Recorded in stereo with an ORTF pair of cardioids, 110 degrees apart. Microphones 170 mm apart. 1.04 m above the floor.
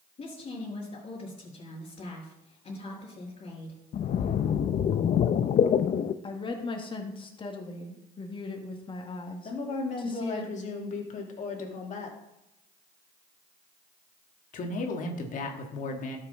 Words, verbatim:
Miss Channing was the oldest teacher on the staff and taught the fifth grade. I read my sentence steadily, reviewed it with my eyes. Some of our men will, I presume, be put hors de combat. To enable him to bat with Mordman,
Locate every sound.
0.2 s a woman speaking: 40° left, 4.5 m
3.9 s a splash: 45° left, 0.5 m
6.2 s a woman speaking: 30° left, 1.9 m
9.4 s a woman speaking: 50° left, 2.5 m
14.5 s a man speaking: 50° left, 1.6 m